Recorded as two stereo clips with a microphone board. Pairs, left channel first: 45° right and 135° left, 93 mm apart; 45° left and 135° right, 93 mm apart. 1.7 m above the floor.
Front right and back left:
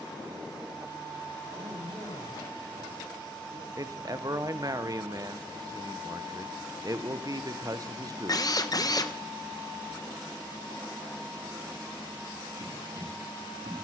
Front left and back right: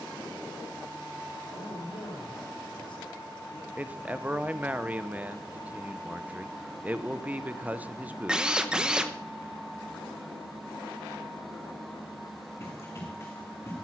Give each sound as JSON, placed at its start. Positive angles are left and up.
{"t": 1.5, "sound": "a man speaking", "azimuth_deg": 10, "distance_m": 4.5}
{"t": 3.8, "sound": "a man speaking", "azimuth_deg": 160, "distance_m": 0.8}
{"t": 8.3, "sound": "a drill", "azimuth_deg": -60, "distance_m": 1.0}
{"t": 12.6, "sound": "running footsteps", "azimuth_deg": 105, "distance_m": 6.0}